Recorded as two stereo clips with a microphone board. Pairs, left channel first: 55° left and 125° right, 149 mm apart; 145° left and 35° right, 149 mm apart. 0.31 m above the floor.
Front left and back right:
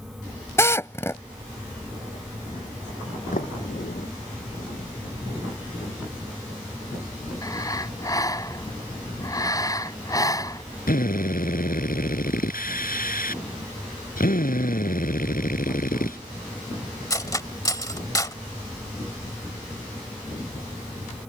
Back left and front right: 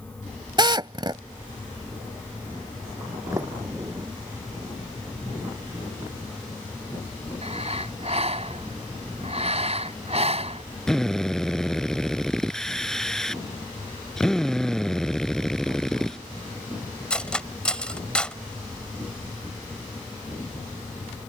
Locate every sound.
0.6 s a drill: 5° right
3.3 s a sliding door: 35° left
7.4 s breathing: 5° right
10.9 s a drill: 60° left
17.1 s cutlery clinking: 75° left